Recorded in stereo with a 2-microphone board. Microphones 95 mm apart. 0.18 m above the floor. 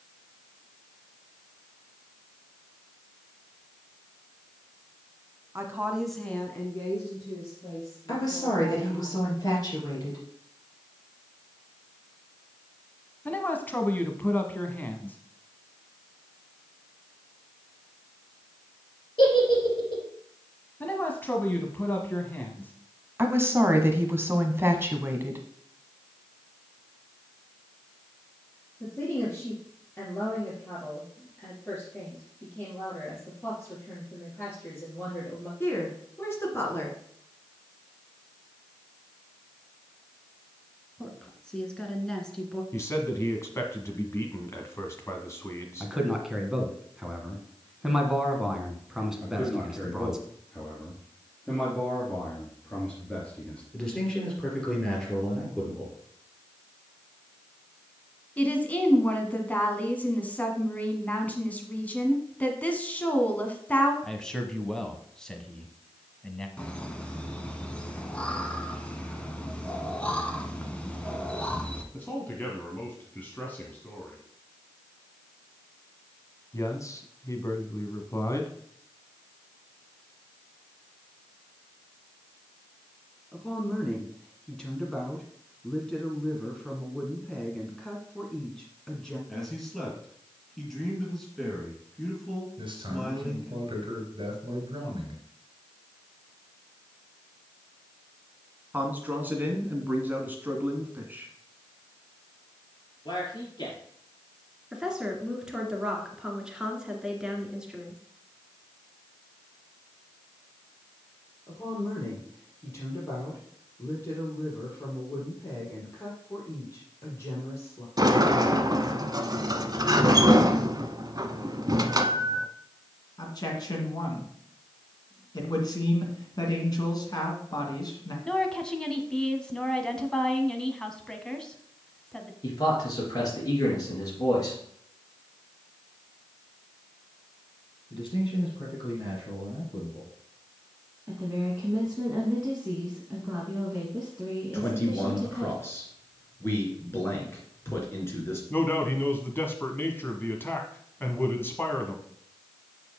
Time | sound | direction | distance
5.5 | a woman speaking | 30° right (ahead or behind) | 1.2 m
8.1 | a woman speaking | 40° left (ahead or behind) | 4 m
13.2 | a man speaking | 20° left (ahead or behind) | 1.1 m
19.2 | a giggle | 55° left (ahead or behind) | 4 m
20.8 | a man speaking | 20° left (ahead or behind) | 1.1 m
23.2 | a woman speaking | 25° right (ahead or behind) | 1.1 m
28.8 | a woman speaking | 20° left (ahead or behind) | 4 m
35.6 | a woman speaking | 25° left (ahead or behind) | 2.5 m
41.0 | a woman speaking | 5° left (ahead or behind) | 1.8 m
42.7 | a man speaking | 30° left (ahead or behind) | 1.3 m
45.8 | a man speaking | 5° right (ahead or behind) | 1.6 m
49.2 | a man speaking | 10° left (ahead or behind) | 3 m
53.7 | a man speaking | 5° left (ahead or behind) | 3.5 m
58.4 | a woman speaking | 15° left (ahead or behind) | 1.4 m
64.0 | a man speaking | 5° left (ahead or behind) | 1.1 m
66.6 | laughter | 10° left (ahead or behind) | 1.4 m
71.9 | a man speaking | 20° left (ahead or behind) | 1.5 m
76.5 | a man speaking | 30° left (ahead or behind) | 1.1 m
83.3 | a woman speaking | 5° left (ahead or behind) | 1.5 m
89.3 | a man speaking | 5° left (ahead or behind) | 4.5 m
92.6 | a man speaking | 55° right (ahead or behind) | 2.5 m
98.7 | a man speaking | 20° right (ahead or behind) | 1.8 m
103.0 | a man speaking | 45° left (ahead or behind) | 4 m
104.7 | a woman speaking | 10° right (ahead or behind) | 2 m
111.5 | a woman speaking | 30° left (ahead or behind) | 4.5 m
118.0 | a sliding door | 45° right (ahead or behind) | 0.7 m
123.2 | a man speaking | 45° left (ahead or behind) | 2 m
128.2 | a woman speaking | 5° left (ahead or behind) | 1.1 m
132.4 | a man speaking | 40° left (ahead or behind) | 4 m
137.9 | a man speaking | 55° left (ahead or behind) | 4.5 m
141.1 | a woman speaking | 15° right (ahead or behind) | 1.6 m
144.5 | a man speaking | 25° left (ahead or behind) | 3 m
148.5 | a man speaking | 20° left (ahead or behind) | 1.2 m